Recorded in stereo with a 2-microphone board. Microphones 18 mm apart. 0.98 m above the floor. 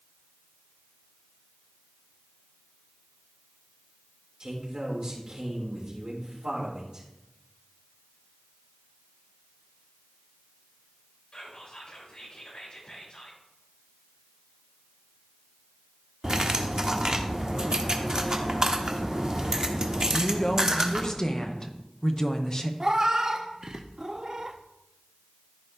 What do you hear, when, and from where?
4.4 s a man speaking: 35° right (ahead or behind), 3.5 m
11.3 s whispering: 60° left (ahead or behind), 3.5 m
16.2 s cutlery clinking: 35° right (ahead or behind), 1.0 m
20.1 s a woman speaking: 40° left (ahead or behind), 0.9 m
22.8 s a cat meowing: 40° right (ahead or behind), 0.7 m